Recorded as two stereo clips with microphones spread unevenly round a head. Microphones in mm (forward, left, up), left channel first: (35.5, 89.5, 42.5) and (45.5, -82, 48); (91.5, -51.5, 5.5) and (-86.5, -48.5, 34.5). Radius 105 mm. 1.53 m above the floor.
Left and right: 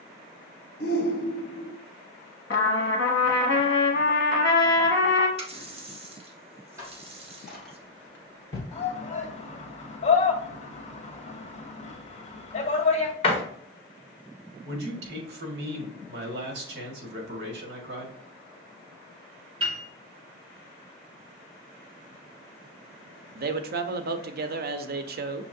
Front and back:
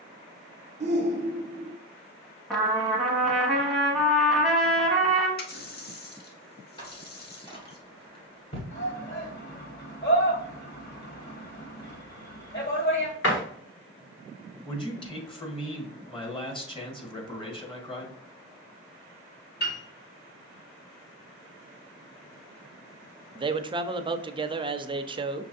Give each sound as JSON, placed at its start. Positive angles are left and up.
{"t": 0.8, "sound": "a shout", "azimuth_deg": 135, "distance_m": 0.6}
{"t": 2.5, "sound": "a trumpet", "azimuth_deg": 100, "distance_m": 0.9}
{"t": 5.4, "sound": "a running tap", "azimuth_deg": -35, "distance_m": 1.1}
{"t": 6.8, "sound": "footsteps", "azimuth_deg": -45, "distance_m": 1.6}
{"t": 8.7, "sound": "a shout", "azimuth_deg": 40, "distance_m": 1.8}
{"t": 13.2, "sound": "a door slam", "azimuth_deg": 35, "distance_m": 1.5}
{"t": 14.7, "sound": "a man speaking", "azimuth_deg": -65, "distance_m": 1.7}
{"t": 19.6, "sound": "a piano", "azimuth_deg": -30, "distance_m": 2.5}
{"t": 23.4, "sound": "a man speaking", "azimuth_deg": -115, "distance_m": 0.6}